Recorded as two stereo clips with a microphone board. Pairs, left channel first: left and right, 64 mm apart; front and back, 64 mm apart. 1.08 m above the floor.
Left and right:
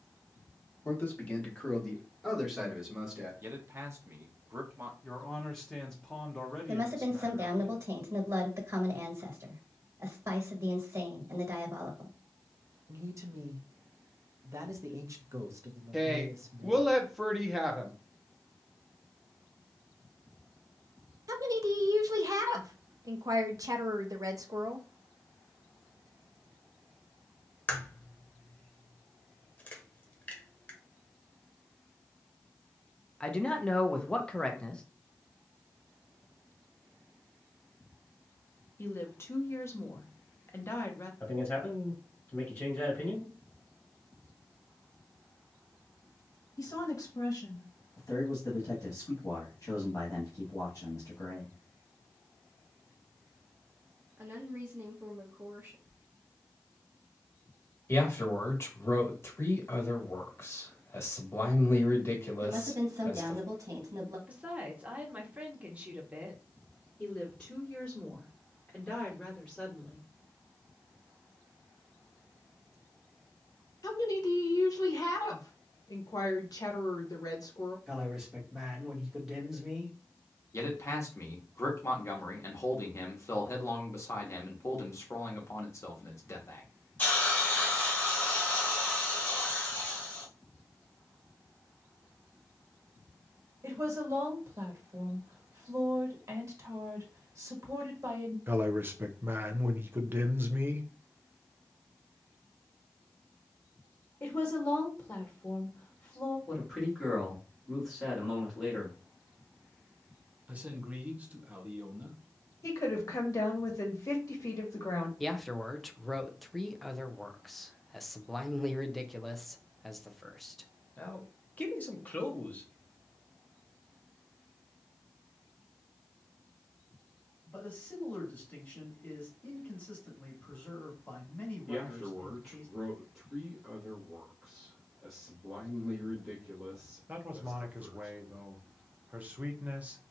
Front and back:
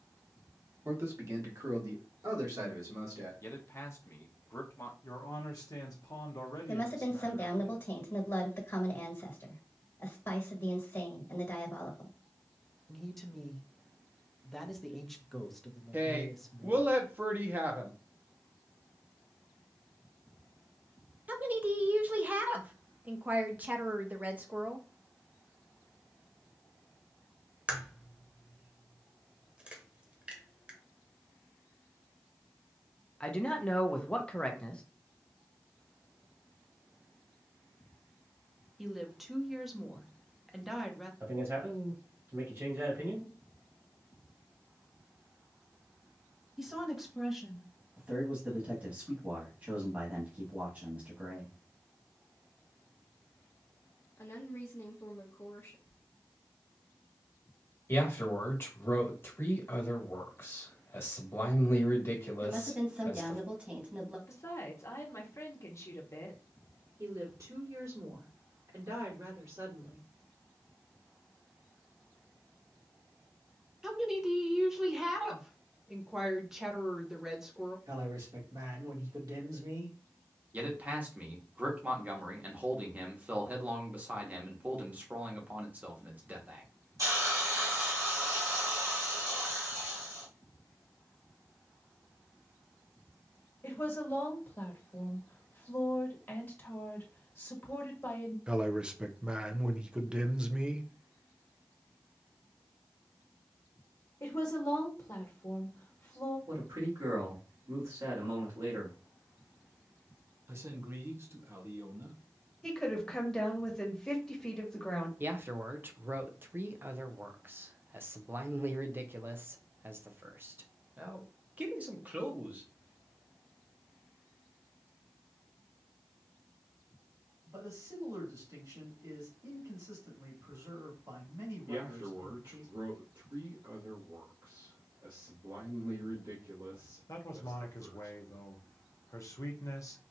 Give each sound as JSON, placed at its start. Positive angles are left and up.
{"t": 0.8, "sound": "a man speaking", "azimuth_deg": 130, "distance_m": 1.2}
{"t": 3.4, "sound": "a man speaking", "azimuth_deg": -45, "distance_m": 0.9}
{"t": 5.0, "sound": "a man speaking", "azimuth_deg": 15, "distance_m": 0.8}
{"t": 6.7, "sound": "a woman speaking", "azimuth_deg": -55, "distance_m": 1.5}
{"t": 12.9, "sound": "a man speaking", "azimuth_deg": -85, "distance_m": 0.8}
{"t": 15.9, "sound": "a woman speaking", "azimuth_deg": -175, "distance_m": 0.8}
{"t": 21.3, "sound": "a woman speaking", "azimuth_deg": -115, "distance_m": 0.7}
{"t": 27.7, "sound": "a crack", "azimuth_deg": 125, "distance_m": 0.9}
{"t": 33.2, "sound": "a man speaking", "azimuth_deg": 40, "distance_m": 0.6}
{"t": 38.8, "sound": "a woman speaking", "azimuth_deg": 95, "distance_m": 0.8}
{"t": 41.2, "sound": "a man speaking", "azimuth_deg": 145, "distance_m": 1.8}
{"t": 46.6, "sound": "a woman speaking", "azimuth_deg": 95, "distance_m": 1.2}
{"t": 48.0, "sound": "a man speaking", "azimuth_deg": 120, "distance_m": 1.3}
{"t": 54.2, "sound": "a woman speaking", "azimuth_deg": -45, "distance_m": 0.9}
{"t": 55.9, "sound": "a squeak", "azimuth_deg": 150, "distance_m": 0.6}
{"t": 57.9, "sound": "a man speaking", "azimuth_deg": 45, "distance_m": 1.4}
{"t": 62.4, "sound": "a woman speaking", "azimuth_deg": -110, "distance_m": 1.4}
{"t": 64.3, "sound": "a woman speaking", "azimuth_deg": -25, "distance_m": 1.0}
{"t": 67.0, "sound": "a woman speaking", "azimuth_deg": 170, "distance_m": 2.5}
{"t": 73.8, "sound": "a woman speaking", "azimuth_deg": 100, "distance_m": 1.0}
{"t": 77.9, "sound": "a man speaking", "azimuth_deg": -170, "distance_m": 1.9}
{"t": 80.5, "sound": "a man speaking", "azimuth_deg": 120, "distance_m": 1.0}
{"t": 87.0, "sound": "a hiss", "azimuth_deg": 150, "distance_m": 1.7}
{"t": 93.6, "sound": "a woman speaking", "azimuth_deg": -55, "distance_m": 1.5}
{"t": 98.5, "sound": "a man speaking", "azimuth_deg": -115, "distance_m": 0.5}
{"t": 104.2, "sound": "a woman speaking", "azimuth_deg": 45, "distance_m": 1.2}
{"t": 106.5, "sound": "a man speaking", "azimuth_deg": 175, "distance_m": 1.8}
{"t": 110.5, "sound": "a man speaking", "azimuth_deg": -150, "distance_m": 0.8}
{"t": 112.6, "sound": "a woman speaking", "azimuth_deg": 80, "distance_m": 1.2}
{"t": 115.2, "sound": "a man speaking", "azimuth_deg": 175, "distance_m": 0.5}
{"t": 121.0, "sound": "a man speaking", "azimuth_deg": 135, "distance_m": 0.9}
{"t": 127.5, "sound": "a man speaking", "azimuth_deg": 150, "distance_m": 2.0}
{"t": 131.7, "sound": "a man speaking", "azimuth_deg": 180, "distance_m": 1.5}
{"t": 137.1, "sound": "a man speaking", "azimuth_deg": -25, "distance_m": 0.7}